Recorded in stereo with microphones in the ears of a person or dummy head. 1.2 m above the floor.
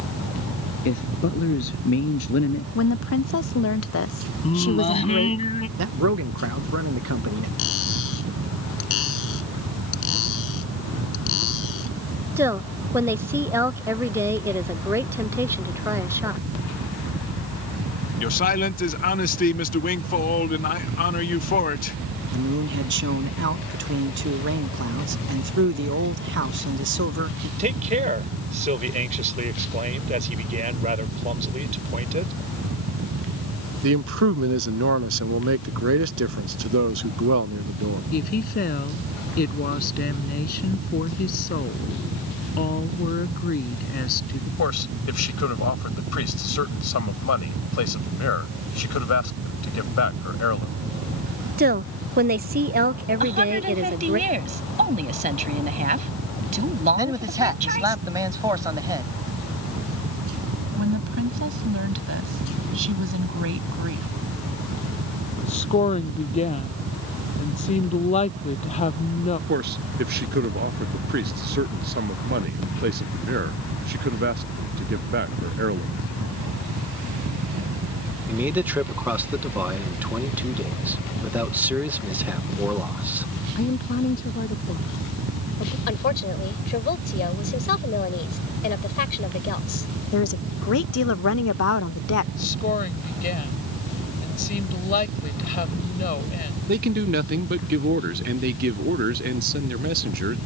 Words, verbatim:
If Butler's mange liniment... When the princess learned this, she was in great... That Rogan crowd's running the company. Still, when they see elk every day, it is a great temptation to try a shot. Your silence is honesty, Mister Wingfold, and I honor you for it. The moon had shone out between two rain clouds and threw the old house into silver. Take care, Sylvie anxiously exclaimed as he began rather clumsily to point it. The improvement is enormous and will make the greatest difference to those who dwell near the door. If he fell, it was damnation for his soul. All were agreed as to... Of course, if she could have offered the priest a certain sum of money in place of the mirror, she could have asked him to give back her heirloom. Still, when they see elk every day, it is a great... years, only a century and a half. Too long. Then with his hat, he slapped the man's horse on the head. When the princess learned this, she was in great grief. The scoring began, and seemed likely to have no... Of course, if she could have offered the priest a certain sum of money in place of the mirror, she could have asked him to give back her heirloom. He made the trip across the divide in twenty-two days, without serious mishap or loss. I am planning to write a book. Unfortunately, Trivulzio was himself a Milanese, and of the faction of the Guelphs. There is a great deal of running about on the deck. Scoring began, and seemed likely to have no end. They can do nothing but give orders, and they give orders and send their messenger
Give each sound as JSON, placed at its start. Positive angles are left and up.
{"t": 0.8, "sound": "a man speaking", "side_deg": 65}
{"t": 2.8, "sound": "a woman speaking", "side_deg": 70}
{"t": 4.4, "sound": "singing", "side_deg": 30}
{"t": 5.8, "sound": "a man speaking", "side_deg": -65}
{"t": 7.6, "sound": "cutlery clinking", "side_deg": 70}
{"t": 12.4, "sound": "a woman speaking", "side_deg": -15}
{"t": 18.2, "sound": "a man speaking", "side_deg": 40}
{"t": 22.3, "sound": "a man speaking", "side_deg": -55}
{"t": 27.6, "sound": "a man speaking", "side_deg": -35}
{"t": 33.8, "sound": "a man speaking", "side_deg": -65}
{"t": 38.1, "sound": "a woman speaking", "side_deg": 45}
{"t": 44.6, "sound": "a man speaking", "side_deg": 80}
{"t": 51.6, "sound": "a woman speaking", "side_deg": -40}
{"t": 53.2, "sound": "a woman speaking", "side_deg": -40}
{"t": 57.0, "sound": "a man speaking", "side_deg": -20}
{"t": 60.8, "sound": "a woman speaking", "side_deg": -70}
{"t": 65.4, "sound": "a woman speaking", "side_deg": 35}
{"t": 69.5, "sound": "a man speaking", "side_deg": -40}
{"t": 78.3, "sound": "a man speaking", "side_deg": -10}
{"t": 83.5, "sound": "a woman speaking", "side_deg": 40}
{"t": 85.9, "sound": "a woman speaking", "side_deg": 45}
{"t": 90.1, "sound": "a woman speaking", "side_deg": 75}
{"t": 92.3, "sound": "a woman speaking", "side_deg": 40}
{"t": 96.7, "sound": "a man speaking", "side_deg": -45}